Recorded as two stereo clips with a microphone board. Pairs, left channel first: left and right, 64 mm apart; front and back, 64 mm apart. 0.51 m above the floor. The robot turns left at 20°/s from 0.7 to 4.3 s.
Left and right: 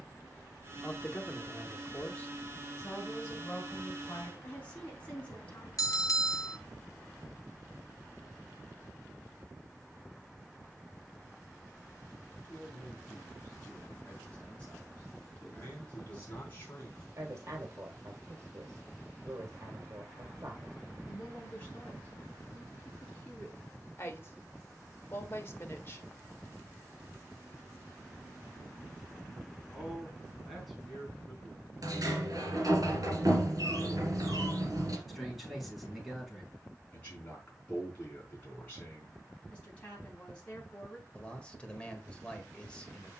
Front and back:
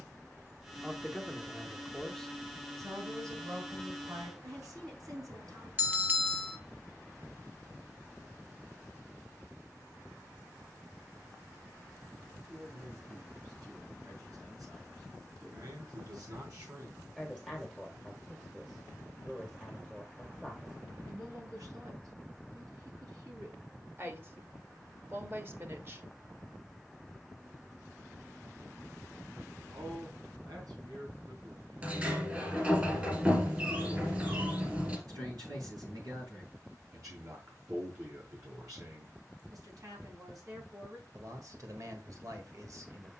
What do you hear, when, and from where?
0.8 s a man speaking: 105° left, 1.0 m; by 2.3 s 75° left, 1.0 m
2.8 s a woman speaking: 170° left, 5 m; by 4.3 s 140° left, 5 m
4.4 s a woman speaking: 155° left, 3 m
5.8 s a bell: 115° left, 1.5 m
12.4 s a man speaking: 160° left, 6 m
15.5 s a man speaking: 145° left, 5 m
17.2 s a woman speaking: 105° right, 1.7 m
21.1 s a woman speaking: 155° left, 3.5 m
24.0 s a woman speaking: 135° left, 1.4 m
29.7 s a man speaking: 175° left, 4 m
31.8 s a sliding door: 115° right, 2.5 m
35.1 s a man speaking: straight behind, 6 m
36.9 s a man speaking: 150° left, 4 m
39.5 s a woman speaking: 160° left, 3.5 m
41.1 s a man speaking: 160° left, 1.7 m